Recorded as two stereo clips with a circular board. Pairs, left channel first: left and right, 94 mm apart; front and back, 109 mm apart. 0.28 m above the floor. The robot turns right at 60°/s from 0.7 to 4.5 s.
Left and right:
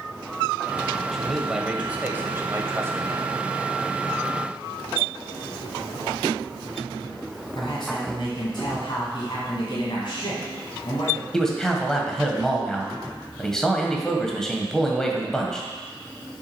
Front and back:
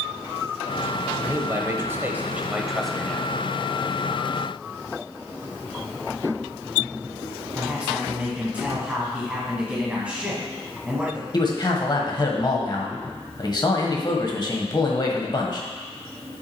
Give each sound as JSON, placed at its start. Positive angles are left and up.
{"t": 1.1, "sound": "a man speaking", "azimuth_deg": 170, "distance_m": 1.0}
{"t": 7.5, "sound": "a man speaking", "azimuth_deg": 105, "distance_m": 1.9}
{"t": 11.3, "sound": "a man speaking", "azimuth_deg": 10, "distance_m": 1.2}